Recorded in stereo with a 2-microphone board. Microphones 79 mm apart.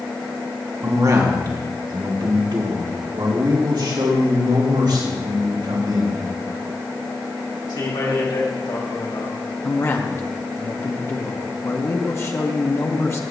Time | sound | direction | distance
0.8 | a man speaking | 45° right (ahead or behind) | 1.6 m
7.7 | a man speaking | 65° left (ahead or behind) | 4.5 m
9.6 | a man speaking | 35° left (ahead or behind) | 1.2 m